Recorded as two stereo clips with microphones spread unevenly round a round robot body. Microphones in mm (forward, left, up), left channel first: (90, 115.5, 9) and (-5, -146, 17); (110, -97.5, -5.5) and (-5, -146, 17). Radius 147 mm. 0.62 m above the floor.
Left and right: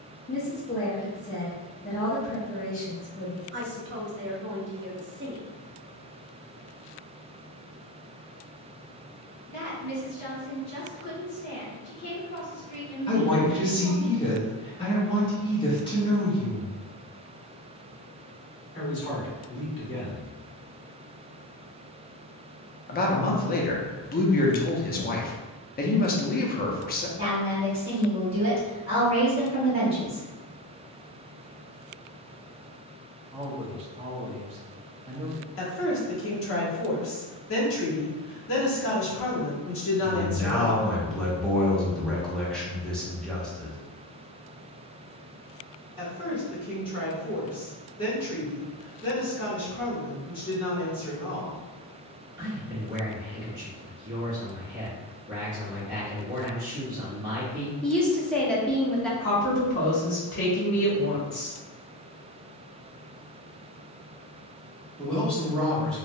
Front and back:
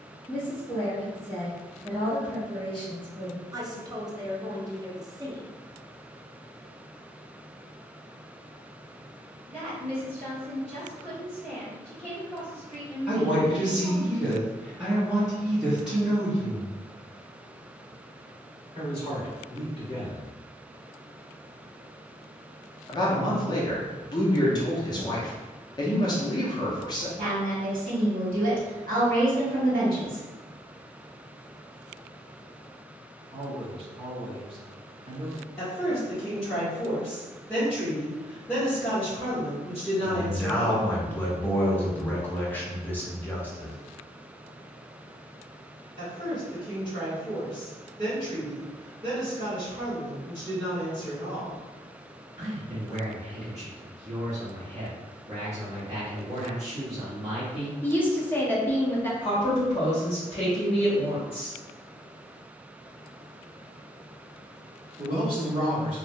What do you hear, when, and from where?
0.3 s a woman speaking: 75° left, 0.8 m
3.5 s a woman speaking: 100° right, 0.8 m
9.5 s a woman speaking: 115° left, 1.2 m
13.1 s a woman speaking: 95° left, 0.9 m
18.8 s a man speaking: 40° left, 1.4 m
22.9 s a man speaking: 30° left, 0.6 m
27.2 s a woman speaking: straight behind, 1.6 m
33.3 s a man speaking: 165° right, 0.6 m
35.6 s a woman speaking: 100° left, 1.0 m
40.0 s a man speaking: 15° right, 0.9 m
46.0 s a woman speaking: 140° left, 1.5 m
52.4 s a man speaking: 165° right, 1.1 m
57.8 s a woman speaking: 10° right, 0.8 m
59.2 s a woman speaking: 60° left, 2.0 m
65.0 s a man speaking: 155° left, 1.1 m